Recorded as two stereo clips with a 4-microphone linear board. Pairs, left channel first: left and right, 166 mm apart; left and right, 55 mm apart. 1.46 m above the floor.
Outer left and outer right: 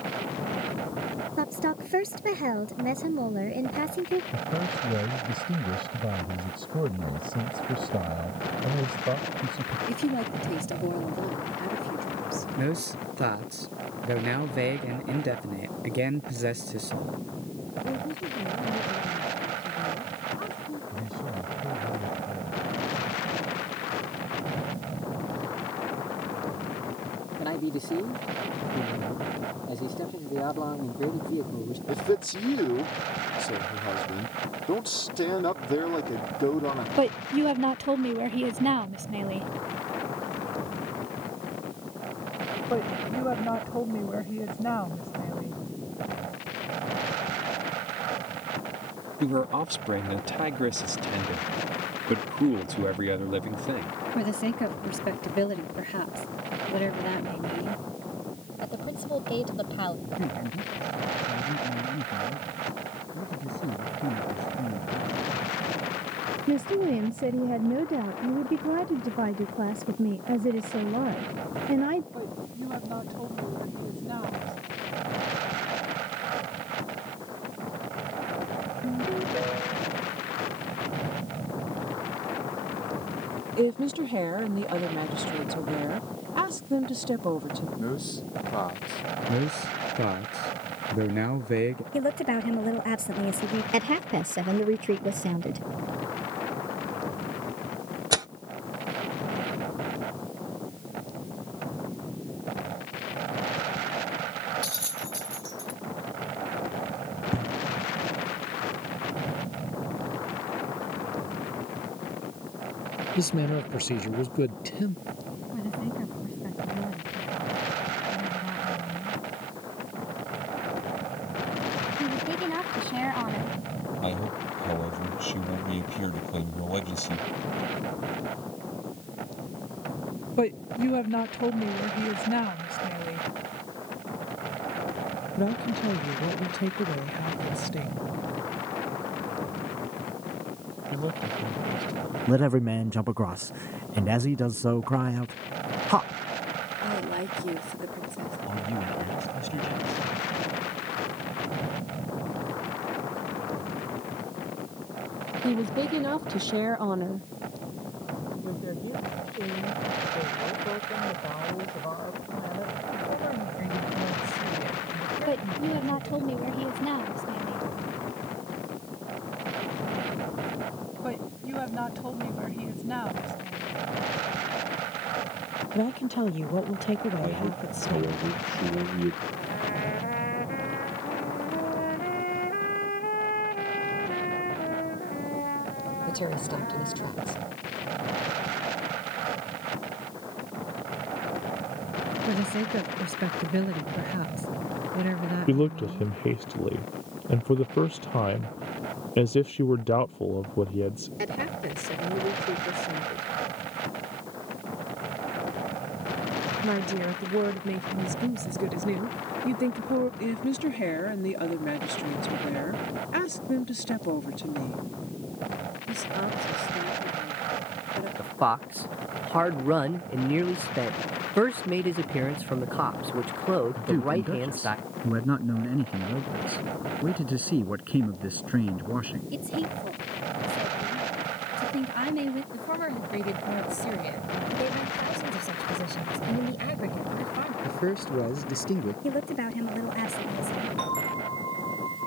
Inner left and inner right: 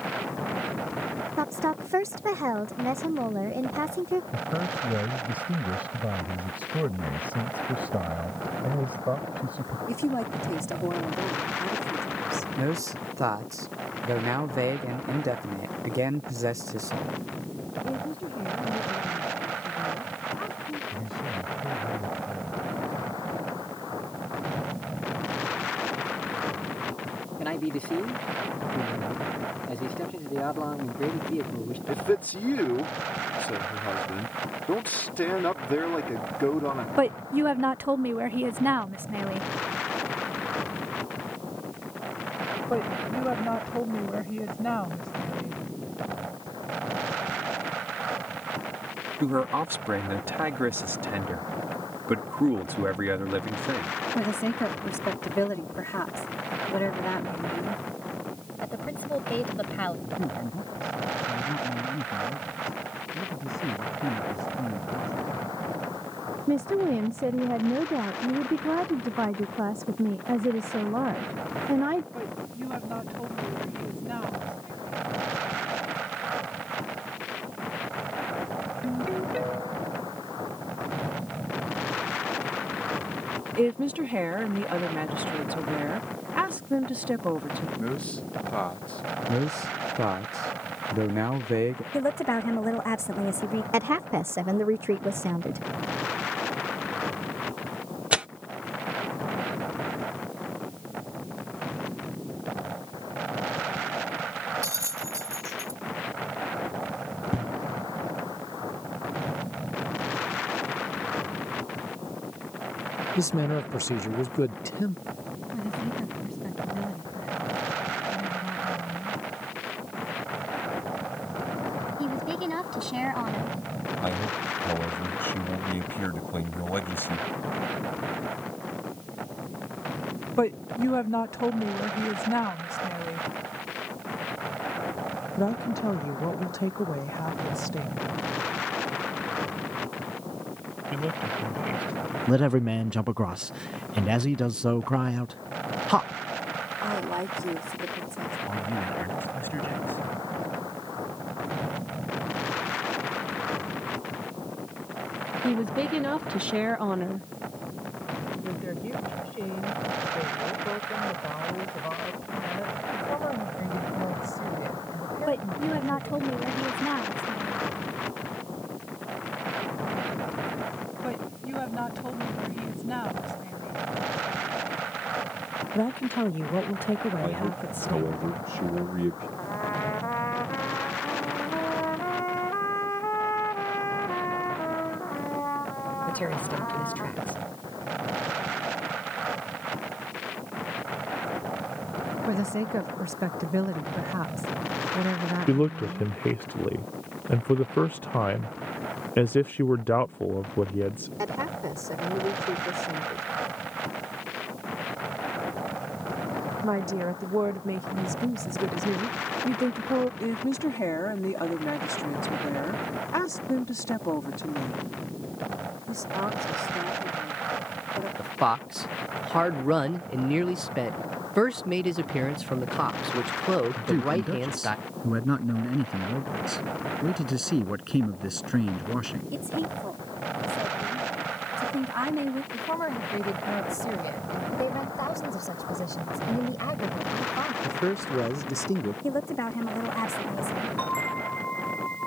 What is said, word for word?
Klopstock first beheld Metamolar in passenger... The first was distinguished by his extraordinary sense for style, and was thought to... If you like the taste of oil and oil, add a few drops. Those thoughts, though now vague and indefinite, again possessed his soul. Can I be deceived? As he stepped into the oblong and graded vehicle which... If it's you, said her husband, don't stand up there like a goat on a... But you have not told me where he is now, Miss Mary. But you have not told me where he is now, Miss Mary. To her offspring, the tigress is tender, but cruel to every other living thing. For the sake of respectability, perhaps, whatever that may mean. At the principal gate of the palace. Mister Williams said he had no doubt you would be glad to divide your class with me, as it is so large. And I... But you have not told me where he is now. If Mister Hare and the other magistrates are there, ask them to step over to him. Those thoughts. Those thoughts, though now vague... He looked about him a little absently as he did. At half past seven, the retreat was sounded. This manner of procedure was good tempered. For the sake of respectability, he was big enough to share honor. I hope, however, she won't reappear to claim your legacy. But you have not told me where he is now, Miss Mary. But I can tell you what will take away half his sting. Let every man jump across, and as he does so, cry out, "Ha!" I like you, said the princess. Are you an Mister Jones? He was big enough to share honor. With their gift king, they broke open the bowels of our planet. But you have not told me where he is now. You have not told me where he is now, Miss Mary. But I can tell you what will take away half its soul. She will read. Lettieri stopped in his tracks. For the sake of respectability, perhaps, whatever that... She looked at him hastily, and for the first time, as if she were doubtful of what he had said. At half past seven, the retreat was sounded. My dear, at the word of making his goose as good as new, you think the poet... If Mister Hare and the other magistrates are there, ask them to step over to me. This ox is starting. The fox, hard run and nearly spent, first made his appearance from the copse which clothed the right-hand side. Who had not known anything about this, waited to see what came of this strange washing. It's hateful, said he, to think I may with the former invaded North Syria. They had thousands of such positions, and in the aggregate, we found. The first was distinguished. He looked about him a little absently as he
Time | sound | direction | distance
1.4 | a woman speaking | 60° right (ahead or behind) | ?
4.3 | a man speaking | 30° right (ahead or behind) | ?
9.9 | a woman speaking | 60° left (ahead or behind) | ?
12.6 | a man speaking | 80° right | ?
17.8 | a woman speaking | 25° left (ahead or behind) | ?
20.9 | a man speaking | centre (ahead or behind) | ?
27.4 | a man speaking | 25° left (ahead or behind) | ?
31.9 | a man speaking | 30° left (ahead or behind) | ?
37.0 | a woman speaking | 40° right (ahead or behind) | ?
42.7 | a woman speaking | 15° left (ahead or behind) | ?
49.2 | a man speaking | 45° right (ahead or behind) | ?
54.1 | a woman speaking | 55° left (ahead or behind) | ?
58.6 | a woman speaking | 30° left (ahead or behind) | ?
60.0 | a man speaking | 85° left | ?
66.5 | a woman speaking | 55° right (ahead or behind) | ?
72.1 | a woman speaking | 25° right (ahead or behind) | ?
78.8 | a ringtone | 15° right (ahead or behind) | ?
83.6 | a woman speaking | 30° right (ahead or behind) | ?
87.8 | a man speaking | 25° left (ahead or behind) | ?
89.3 | a man speaking | 80° right | ?
91.9 | a woman speaking | 55° left (ahead or behind) | ?
93.7 | a woman speaking | 50° right (ahead or behind) | ?
98.1 | tearing paper | 25° right (ahead or behind) | ?
104.6 | a bell | 80° right | ?
107.3 | an explosion | 15° right (ahead or behind) | ?
113.2 | a man speaking | 65° left (ahead or behind) | ?
115.5 | a woman speaking | 10° left (ahead or behind) | ?
122.0 | a woman speaking | 10° right (ahead or behind) | ?
124.0 | a man speaking | 40° left (ahead or behind) | ?
130.4 | a woman speaking | 60° left (ahead or behind) | ?
135.4 | a woman speaking | 80° left | ?
140.9 | a man speaking | 25° right (ahead or behind) | ?
142.3 | a man speaking | 15° right (ahead or behind) | ?
146.8 | a woman speaking | 85° right | ?
148.5 | a man speaking | 40° left (ahead or behind) | ?
155.4 | a woman speaking | 25° right (ahead or behind) | ?
158.4 | a woman speaking | 25° left (ahead or behind) | ?
162.9 | a woman speaking | 80° left | ?
165.3 | a woman speaking | 40° left (ahead or behind) | ?
171.0 | a woman speaking | 5° right (ahead or behind) | ?
175.8 | a woman speaking | 40° left (ahead or behind) | ?
177.2 | a man speaking | 55° right (ahead or behind) | ?
179.4 | a trumpet | 60° left (ahead or behind) | ?
186.1 | a woman speaking | 30° left (ahead or behind) | ?
192.3 | a woman speaking | 65° right (ahead or behind) | ?
195.5 | a man speaking | 35° left (ahead or behind) | ?
201.2 | a woman speaking | 90° right | ?
206.6 | a woman speaking | 85° right | ?
210.2 | a woman speaking | 85° left | ?
215.9 | a woman speaking | 85° right | ?
218.2 | a man speaking | 10° right (ahead or behind) | ?
223.8 | a man speaking | 10° right (ahead or behind) | ?
229.3 | a woman speaking | 60° right (ahead or behind) | ?
232.5 | a woman speaking | 85° left | ?
234.5 | a woman speaking | 85° left | ?
237.6 | a man speaking | 65° left (ahead or behind) | ?
239.0 | a woman speaking | 70° left (ahead or behind) | ?
240.8 | a bell | 35° left (ahead or behind) | ?